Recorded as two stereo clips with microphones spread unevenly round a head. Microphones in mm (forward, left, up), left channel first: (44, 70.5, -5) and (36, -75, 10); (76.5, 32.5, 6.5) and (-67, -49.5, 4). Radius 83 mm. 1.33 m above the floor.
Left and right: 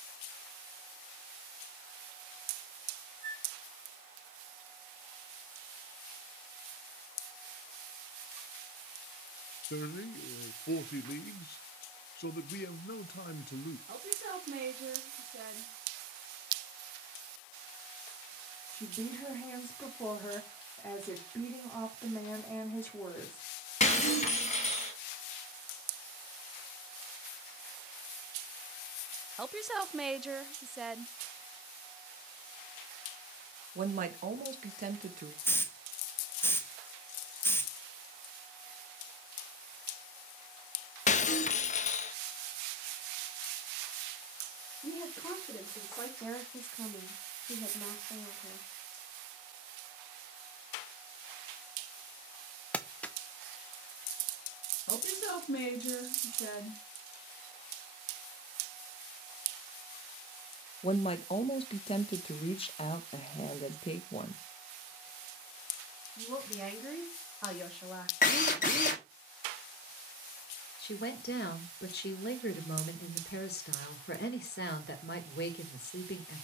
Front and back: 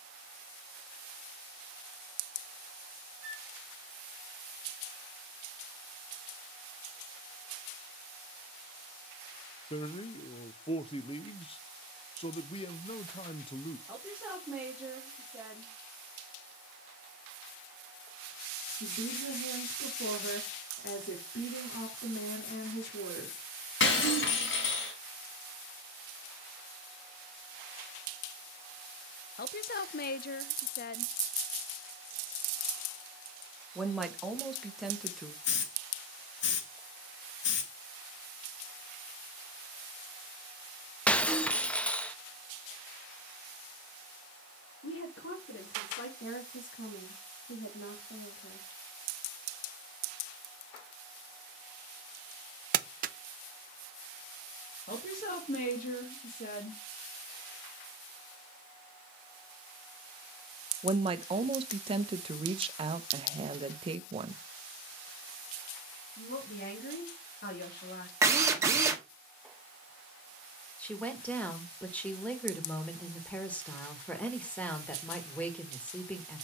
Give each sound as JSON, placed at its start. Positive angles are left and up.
{"t": 3.2, "sound": "a flute", "azimuth_deg": -70, "distance_m": 2.5}
{"t": 9.7, "sound": "a man speaking", "azimuth_deg": 90, "distance_m": 0.7}
{"t": 13.9, "sound": "a woman speaking", "azimuth_deg": -65, "distance_m": 4.0}
{"t": 18.7, "sound": "a woman speaking", "azimuth_deg": 10, "distance_m": 3.0}
{"t": 23.8, "sound": "breaking glass", "azimuth_deg": 45, "distance_m": 4.0}
{"t": 29.4, "sound": "a woman speaking", "azimuth_deg": -5, "distance_m": 0.6}
{"t": 33.8, "sound": "a woman speaking", "azimuth_deg": -60, "distance_m": 1.7}
{"t": 35.4, "sound": "a hiss", "azimuth_deg": 10, "distance_m": 1.6}
{"t": 41.1, "sound": "breaking glass", "azimuth_deg": 110, "distance_m": 0.7}
{"t": 44.8, "sound": "a woman speaking", "azimuth_deg": 15, "distance_m": 3.5}
{"t": 46.2, "sound": "a woman speaking", "azimuth_deg": 10, "distance_m": 3.0}
{"t": 52.7, "sound": "crumpling", "azimuth_deg": 170, "distance_m": 0.6}
{"t": 54.9, "sound": "a woman speaking", "azimuth_deg": 75, "distance_m": 1.8}
{"t": 60.8, "sound": "a woman speaking", "azimuth_deg": 150, "distance_m": 0.8}
{"t": 66.2, "sound": "a woman speaking", "azimuth_deg": 0, "distance_m": 3.0}
{"t": 68.2, "sound": "a drill", "azimuth_deg": 135, "distance_m": 1.6}
{"t": 70.8, "sound": "a woman speaking", "azimuth_deg": 110, "distance_m": 1.9}